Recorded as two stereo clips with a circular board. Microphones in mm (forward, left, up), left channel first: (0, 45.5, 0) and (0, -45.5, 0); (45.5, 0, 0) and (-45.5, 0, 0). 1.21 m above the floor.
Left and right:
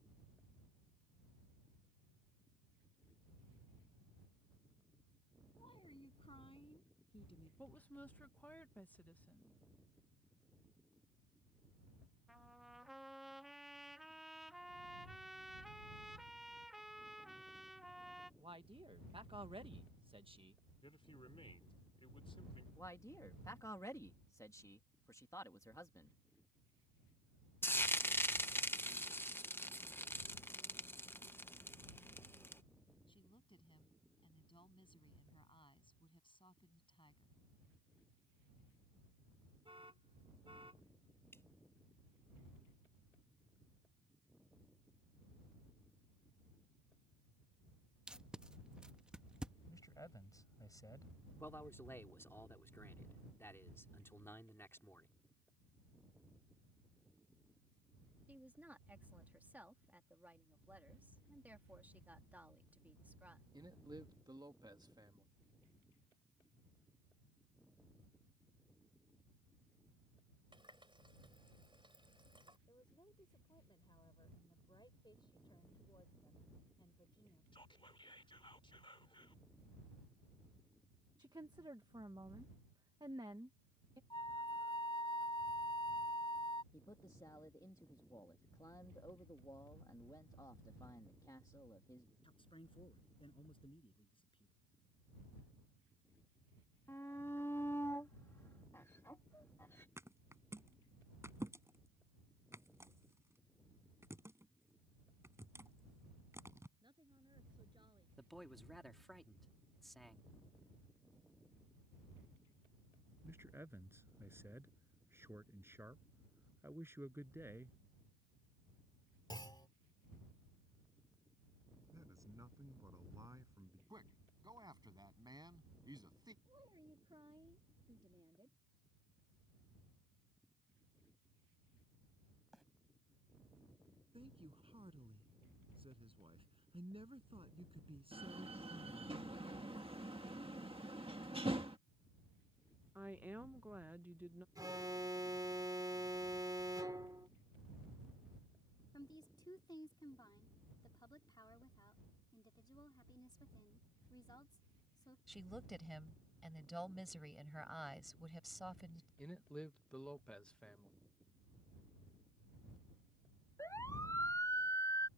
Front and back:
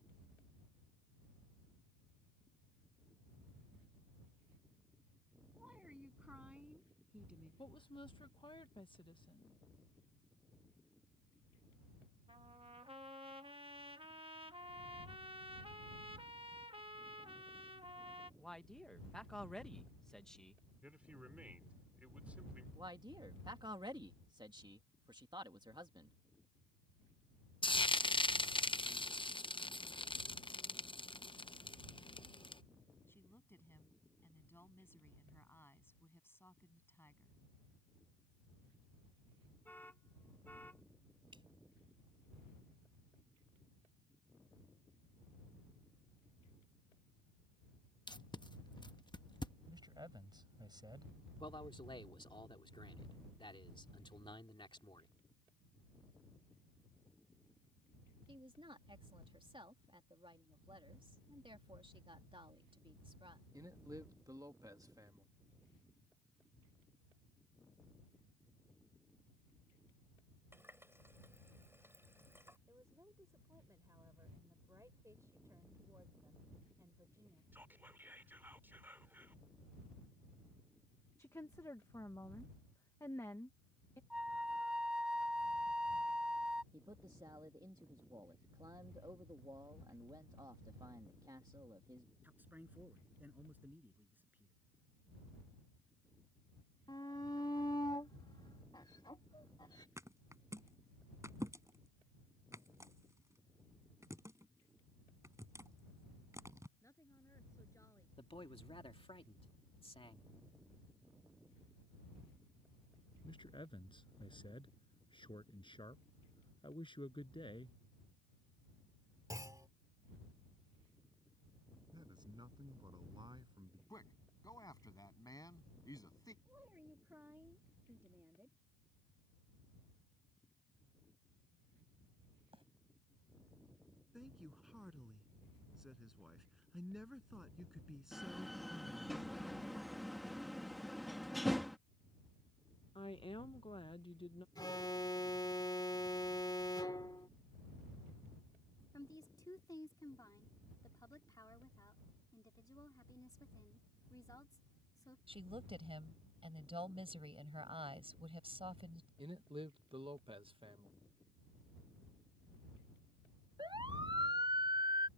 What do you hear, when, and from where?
5.5 s a woman speaking: 100° left
7.6 s a woman speaking: 20° left
12.3 s a trumpet: straight behind
18.4 s a man speaking: 85° right
20.8 s a man speaking: 105° left
22.8 s a man speaking: 145° left
27.6 s frying: 25° left
33.1 s a woman speaking: 65° left
39.6 s an alarm: 70° right
41.3 s dripping: 150° left
48.1 s tape being pulled: 10° right
49.7 s a man speaking: 140° left
51.4 s a man speaking: 25° left
58.3 s a woman speaking: 165° right
63.5 s a man speaking: 130° right
70.5 s a running tap: 115° right
72.7 s a woman speaking: 125° left
77.5 s whispering: 110° left
81.2 s a woman speaking: 55° right
84.1 s a flute: 100° left
86.7 s a man speaking: 135° left
92.2 s a man speaking: 110° left
96.9 s a shout: 30° left
100.0 s a thud: 140° right
106.8 s a woman speaking: 55° right
108.2 s a man speaking: straight ahead
113.2 s a man speaking: 25° right
119.3 s a clunk: 130° left
121.9 s a man speaking: 145° right
123.9 s a man speaking: 50° right
126.5 s a woman speaking: 115° right
132.5 s a bird: straight behind
134.1 s a man speaking: 95° right
138.1 s a door slam: 90° right
142.9 s a woman speaking: 20° right
144.6 s an alarm: 45° right
148.9 s a woman speaking: 50° left
155.3 s a woman speaking: straight behind
159.2 s a man speaking: 170° left
163.6 s a siren: 145° left